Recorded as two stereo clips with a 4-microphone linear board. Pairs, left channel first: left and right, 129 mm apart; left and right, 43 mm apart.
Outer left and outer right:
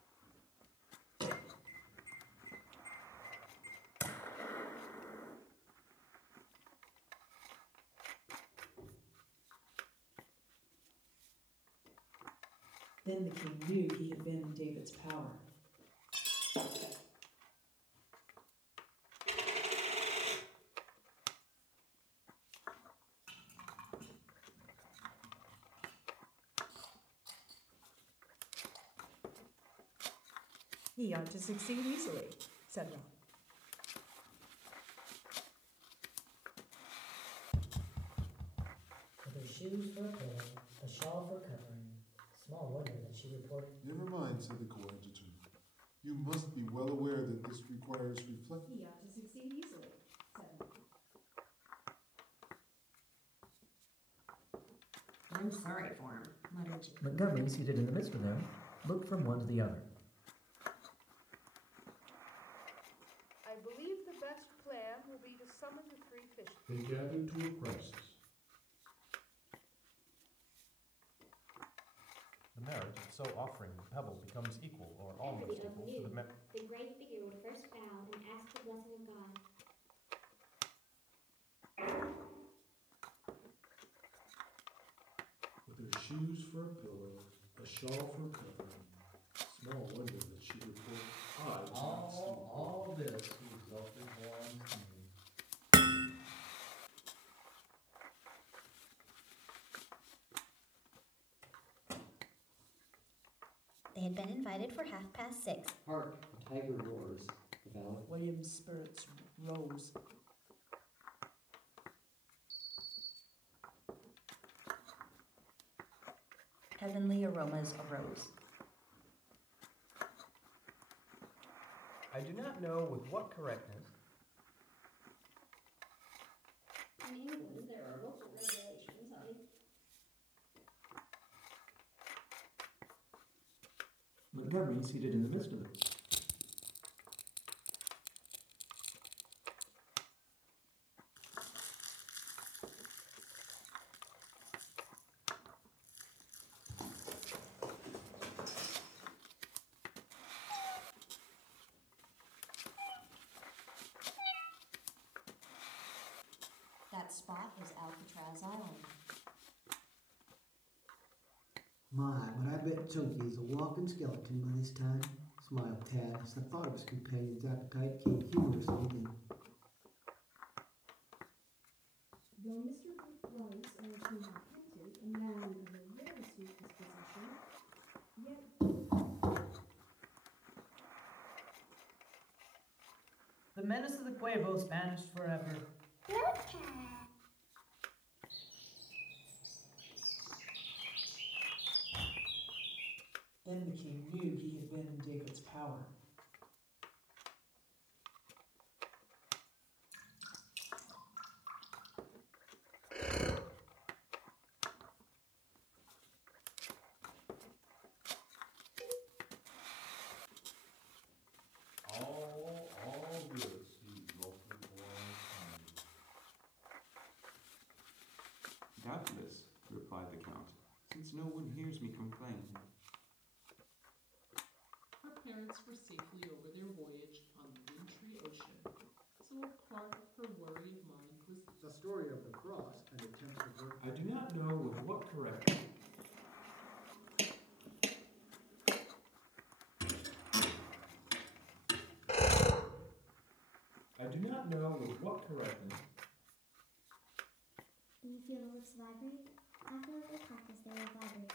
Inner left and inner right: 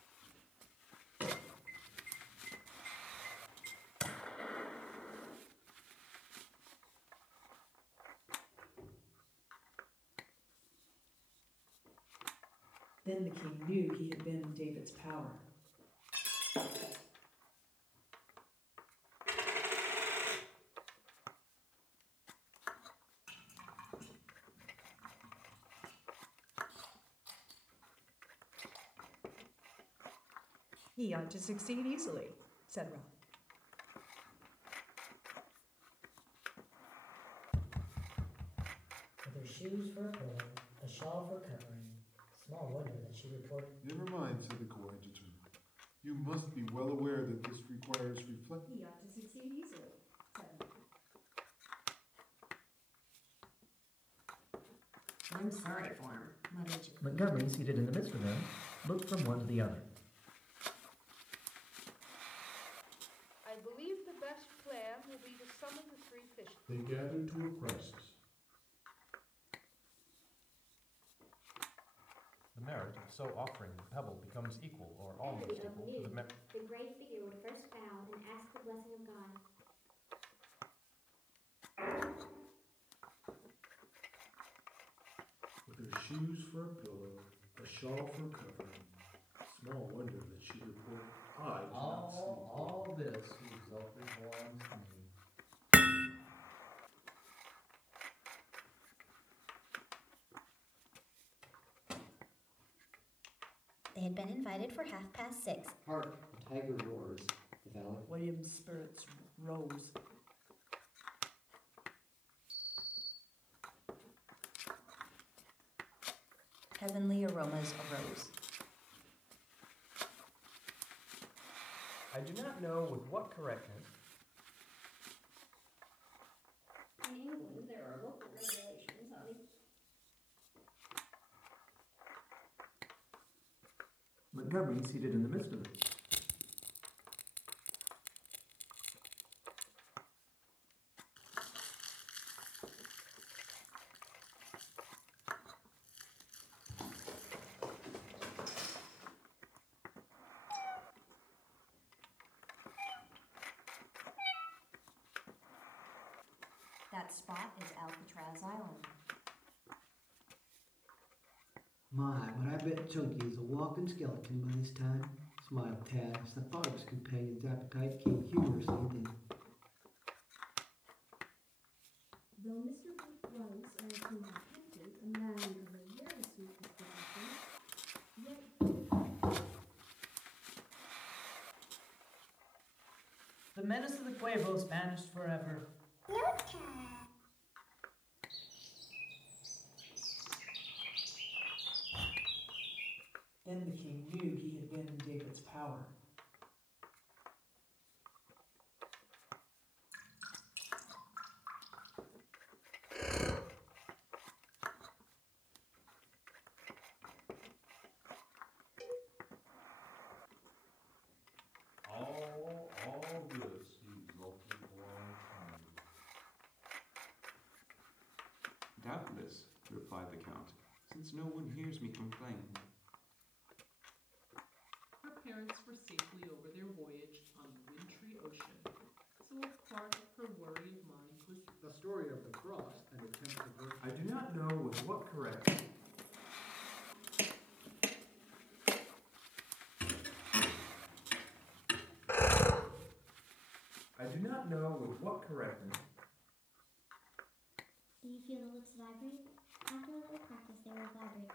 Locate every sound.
1.2 s an alarm: 40° right (ahead or behind), 3.5 m
4.0 s a gunshot: 15° left (ahead or behind), 1.7 m
8.5 s a squeak: 35° right (ahead or behind), 8 m
13.1 s a woman speaking: 30° right (ahead or behind), 5.5 m
16.1 s breaking glass: 45° right (ahead or behind), 2.5 m
19.3 s a dropped coin: 60° right (ahead or behind), 3 m
23.3 s a rattle: 15° right (ahead or behind), 7 m
26.7 s a camera shutter: 35° right (ahead or behind), 8.5 m
31.0 s a woman speaking: 20° right (ahead or behind), 0.9 m
37.5 s tapping: 50° left (ahead or behind), 0.9 m
39.2 s a man speaking: 25° right (ahead or behind), 8 m
43.8 s a man speaking: 40° right (ahead or behind), 2.5 m
48.7 s a woman speaking: 45° right (ahead or behind), 3.5 m
55.3 s a woman speaking: 10° left (ahead or behind), 3 m
57.0 s a man speaking: 30° left (ahead or behind), 1.3 m
63.5 s a woman speaking: 25° left (ahead or behind), 1.0 m
66.7 s a man speaking: 20° right (ahead or behind), 3.5 m
72.5 s a man speaking: 25° left (ahead or behind), 1.4 m
75.2 s a woman speaking: 70° right (ahead or behind), 5 m
81.8 s a clunk: 80° right, 4 m
85.7 s a man speaking: 45° right (ahead or behind), 4 m
91.7 s a man speaking: 5° left (ahead or behind), 4.5 m
95.7 s hammering: 35° right (ahead or behind), 0.8 m
101.4 s a microwave: 25° right (ahead or behind), 1.3 m
104.0 s a woman speaking: 5° left (ahead or behind), 1.3 m
105.9 s a man speaking: 15° right (ahead or behind), 6.5 m
108.1 s a woman speaking: 40° right (ahead or behind), 1.5 m
112.5 s an alarm: 25° right (ahead or behind), 3.5 m
116.8 s a woman speaking: 10° right (ahead or behind), 1.4 m
122.1 s a man speaking: 10° left (ahead or behind), 1.2 m
127.0 s a woman speaking: 30° right (ahead or behind), 6 m
128.4 s cutlery clinking: 5° right (ahead or behind), 3 m
134.3 s a man speaking: 65° right (ahead or behind), 2.5 m
135.7 s crushing: 40° left (ahead or behind), 0.5 m
141.2 s crumpling: 20° left (ahead or behind), 3 m
146.7 s running footsteps: 30° right (ahead or behind), 3.5 m; by 149.1 s 25° right (ahead or behind), 7.5 m
150.5 s a cat meowing: 45° left (ahead or behind), 0.7 m
156.9 s a woman speaking: 40° right (ahead or behind), 2 m
161.9 s a man speaking: 30° right (ahead or behind), 3 m
168.1 s knocking: 25° right (ahead or behind), 1.8 m
172.4 s a woman speaking: 55° right (ahead or behind), 4 m
178.6 s knocking: 30° right (ahead or behind), 2 m
183.6 s a man speaking: 10° right (ahead or behind), 2.5 m
186.1 s a child speaking: 5° left (ahead or behind), 1.1 m
188.3 s a bird: 15° right (ahead or behind), 4.5 m
191.9 s a whoosh: 5° right (ahead or behind), 2 m
193.4 s a woman speaking: 45° right (ahead or behind), 8 m
199.9 s dripping: 70° right (ahead or behind), 4 m
202.9 s breathing: 10° left (ahead or behind), 1.0 m
208.8 s a cowbell: 5° left (ahead or behind), 1.4 m
211.8 s a man speaking: 20° right (ahead or behind), 6.5 m
218.8 s a man speaking: 20° right (ahead or behind), 2.5 m
225.0 s a woman speaking: 40° right (ahead or behind), 3.5 m
231.6 s a man speaking: 30° right (ahead or behind), 2.5 m
233.8 s a man speaking: 65° right (ahead or behind), 3.5 m
235.5 s chopping: 60° right (ahead or behind), 1.0 m
239.8 s a thud: 30° left (ahead or behind), 1.4 m
242.1 s breathing: 60° left (ahead or behind), 0.7 m
244.0 s a man speaking: 70° right (ahead or behind), 4 m
248.0 s a woman speaking: 20° left (ahead or behind), 4 m